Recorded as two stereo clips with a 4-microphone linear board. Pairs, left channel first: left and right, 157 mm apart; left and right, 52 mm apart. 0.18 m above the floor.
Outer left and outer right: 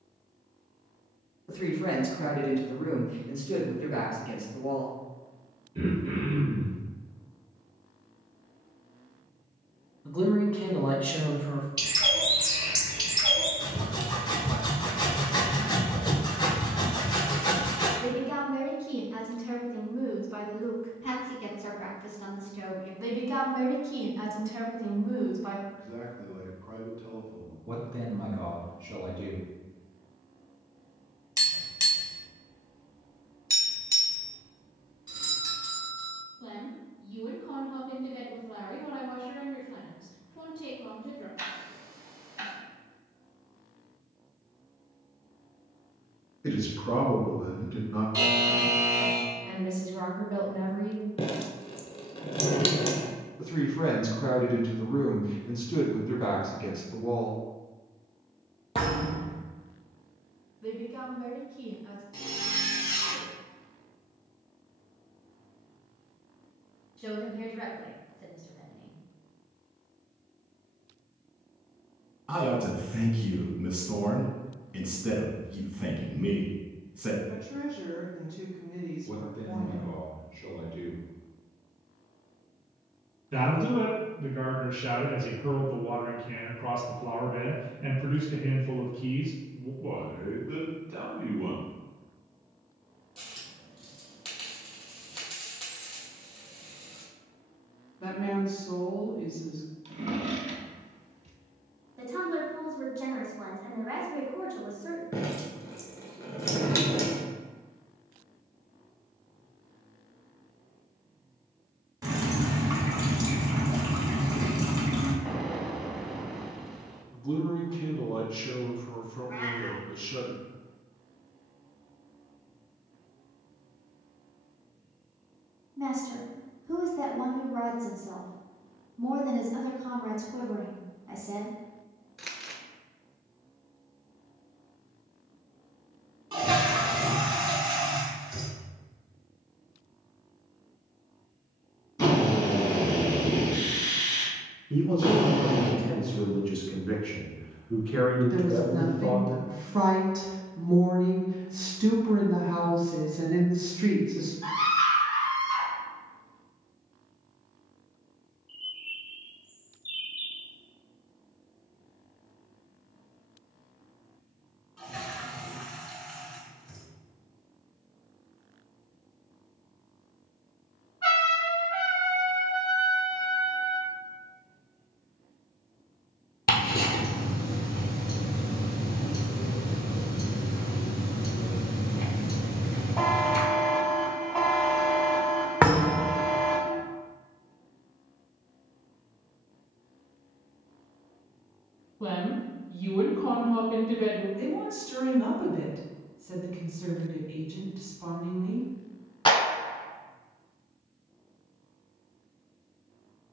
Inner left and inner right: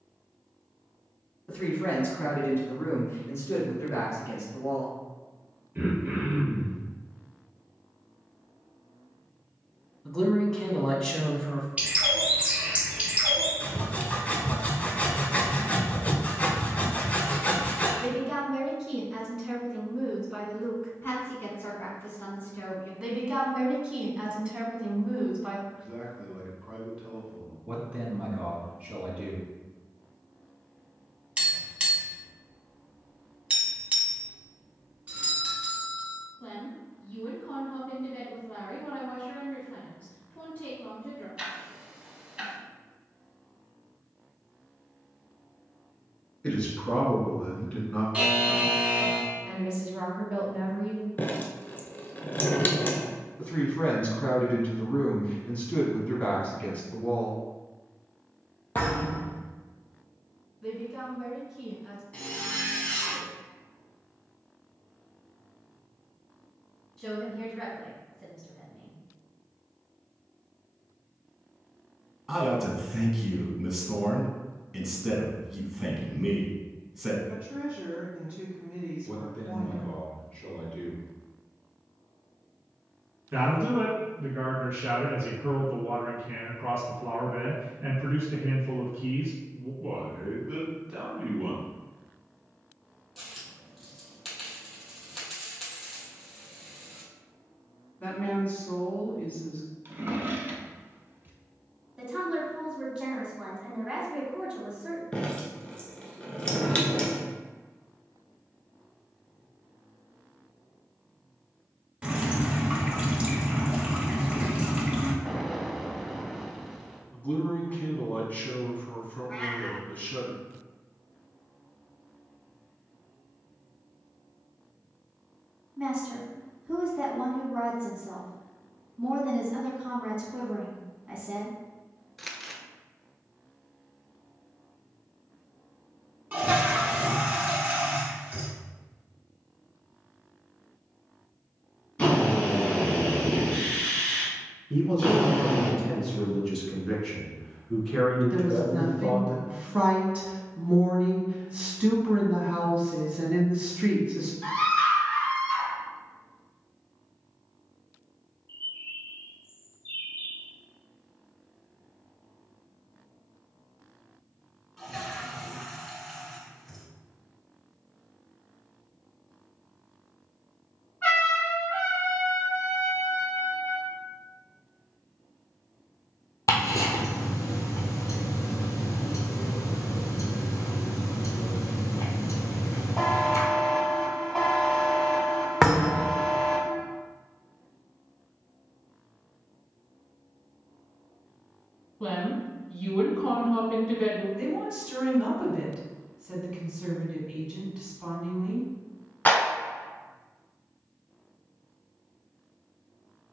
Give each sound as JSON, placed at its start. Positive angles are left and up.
{"t": 1.5, "sound": "a woman speaking", "side_deg": 20, "distance_m": 1.2}
{"t": 5.8, "sound": "throat clearing", "side_deg": -35, "distance_m": 1.8}
{"t": 10.1, "sound": "a man speaking", "side_deg": 10, "distance_m": 1.0}
{"t": 11.8, "sound": "a bird", "side_deg": -25, "distance_m": 1.7}
{"t": 13.6, "sound": "sawing", "side_deg": 30, "distance_m": 0.8}
{"t": 18.0, "sound": "a woman speaking", "side_deg": -10, "distance_m": 1.6}
{"t": 21.0, "sound": "a woman speaking", "side_deg": 45, "distance_m": 1.5}
{"t": 23.0, "sound": "a woman speaking", "side_deg": -20, "distance_m": 1.2}
{"t": 25.7, "sound": "a man speaking", "side_deg": -20, "distance_m": 1.1}
{"t": 27.6, "sound": "a man speaking", "side_deg": -25, "distance_m": 1.7}
{"t": 31.4, "sound": "tapping", "side_deg": -20, "distance_m": 1.0}
{"t": 35.1, "sound": "a doorbell", "side_deg": -25, "distance_m": 2.0}
{"t": 36.4, "sound": "a woman speaking", "side_deg": 30, "distance_m": 1.2}
{"t": 41.4, "sound": "ticking", "side_deg": -20, "distance_m": 1.0}
{"t": 46.4, "sound": "a man speaking", "side_deg": 20, "distance_m": 1.5}
{"t": 48.1, "sound": "a buzzer", "side_deg": -20, "distance_m": 1.1}
{"t": 49.5, "sound": "a woman speaking", "side_deg": -20, "distance_m": 1.0}
{"t": 51.2, "sound": "dripping", "side_deg": 35, "distance_m": 0.6}
{"t": 53.4, "sound": "a woman speaking", "side_deg": 25, "distance_m": 1.2}
{"t": 58.8, "sound": "a thud", "side_deg": 35, "distance_m": 1.4}
{"t": 60.6, "sound": "a woman speaking", "side_deg": -5, "distance_m": 1.7}
{"t": 62.1, "sound": "a zipper", "side_deg": 25, "distance_m": 1.3}
{"t": 67.0, "sound": "a woman speaking", "side_deg": 5, "distance_m": 1.0}
{"t": 72.3, "sound": "a man speaking", "side_deg": -5, "distance_m": 1.1}
{"t": 77.3, "sound": "a woman speaking", "side_deg": -25, "distance_m": 1.7}
{"t": 79.0, "sound": "a man speaking", "side_deg": 20, "distance_m": 1.9}
{"t": 83.3, "sound": "a man speaking", "side_deg": -45, "distance_m": 2.0}
{"t": 89.8, "sound": "a man speaking", "side_deg": -15, "distance_m": 1.0}
{"t": 93.2, "sound": "a dropped coin", "side_deg": 0, "distance_m": 2.0}
{"t": 98.0, "sound": "a woman speaking", "side_deg": 30, "distance_m": 1.9}
{"t": 99.8, "sound": "a drawer", "side_deg": -40, "distance_m": 0.6}
{"t": 102.0, "sound": "a woman speaking", "side_deg": -20, "distance_m": 1.4}
{"t": 105.1, "sound": "dripping", "side_deg": 20, "distance_m": 1.0}
{"t": 112.0, "sound": "dripping", "side_deg": -25, "distance_m": 1.2}
{"t": 115.2, "sound": "an explosion", "side_deg": 0, "distance_m": 0.6}
{"t": 117.1, "sound": "a man speaking", "side_deg": 30, "distance_m": 1.3}
{"t": 119.3, "sound": "a cat meowing", "side_deg": 15, "distance_m": 0.5}
{"t": 125.8, "sound": "a woman speaking", "side_deg": -20, "distance_m": 1.6}
{"t": 132.2, "sound": "crumpling", "side_deg": 0, "distance_m": 0.6}
{"t": 136.3, "sound": "a toilet flushing", "side_deg": -30, "distance_m": 0.9}
{"t": 142.0, "sound": "a drill", "side_deg": 20, "distance_m": 1.7}
{"t": 144.7, "sound": "a man speaking", "side_deg": 5, "distance_m": 1.7}
{"t": 148.3, "sound": "a woman speaking", "side_deg": -25, "distance_m": 1.1}
{"t": 154.4, "sound": "a scream", "side_deg": 20, "distance_m": 1.9}
{"t": 158.5, "sound": "a bird", "side_deg": 50, "distance_m": 0.6}
{"t": 164.8, "sound": "a toilet flushing", "side_deg": 0, "distance_m": 0.9}
{"t": 171.0, "sound": "a trumpet", "side_deg": 30, "distance_m": 1.9}
{"t": 176.5, "sound": "ticking", "side_deg": 80, "distance_m": 1.1}
{"t": 183.0, "sound": "a buzzer", "side_deg": 5, "distance_m": 0.7}
{"t": 185.6, "sound": "a thud", "side_deg": -10, "distance_m": 0.6}
{"t": 192.0, "sound": "a woman speaking", "side_deg": 15, "distance_m": 1.2}
{"t": 194.4, "sound": "a woman speaking", "side_deg": -15, "distance_m": 1.6}
{"t": 199.2, "sound": "a clap", "side_deg": 30, "distance_m": 1.2}